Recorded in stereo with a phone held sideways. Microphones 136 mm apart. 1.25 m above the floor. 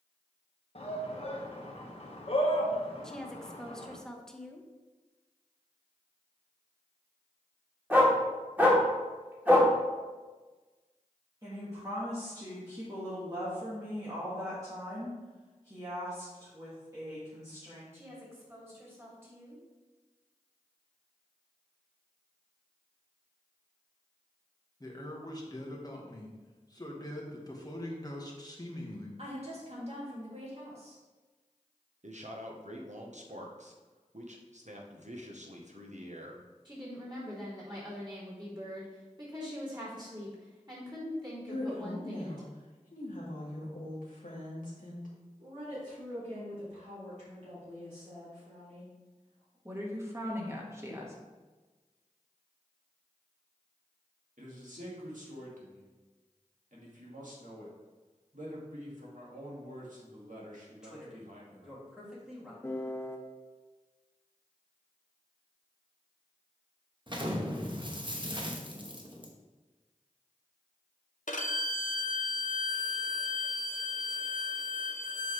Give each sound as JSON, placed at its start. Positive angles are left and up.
{"t": 0.8, "sound": "a shout", "side_deg": 50, "distance_m": 1.6}
{"t": 3.0, "sound": "a woman speaking", "side_deg": 5, "distance_m": 0.8}
{"t": 7.9, "sound": "a dog barking", "side_deg": -15, "distance_m": 1.4}
{"t": 11.4, "sound": "a woman speaking", "side_deg": -25, "distance_m": 2.0}
{"t": 17.9, "sound": "a woman speaking", "side_deg": -20, "distance_m": 3.0}
{"t": 24.8, "sound": "a man speaking", "side_deg": 30, "distance_m": 1.4}
{"t": 29.2, "sound": "a woman speaking", "side_deg": -50, "distance_m": 2.5}
{"t": 32.0, "sound": "a man speaking", "side_deg": -60, "distance_m": 1.1}
{"t": 36.6, "sound": "a woman speaking", "side_deg": -35, "distance_m": 3.5}
{"t": 41.5, "sound": "a woman speaking", "side_deg": 85, "distance_m": 1.5}
{"t": 45.4, "sound": "a woman speaking", "side_deg": -65, "distance_m": 3.0}
{"t": 49.6, "sound": "a woman speaking", "side_deg": -20, "distance_m": 1.5}
{"t": 54.4, "sound": "a man speaking", "side_deg": -75, "distance_m": 2.0}
{"t": 60.8, "sound": "a man speaking", "side_deg": -5, "distance_m": 2.5}
{"t": 62.6, "sound": "a piano", "side_deg": 20, "distance_m": 0.8}
{"t": 67.1, "sound": "an explosion", "side_deg": -35, "distance_m": 1.0}
{"t": 71.3, "sound": "a violin", "side_deg": 70, "distance_m": 0.7}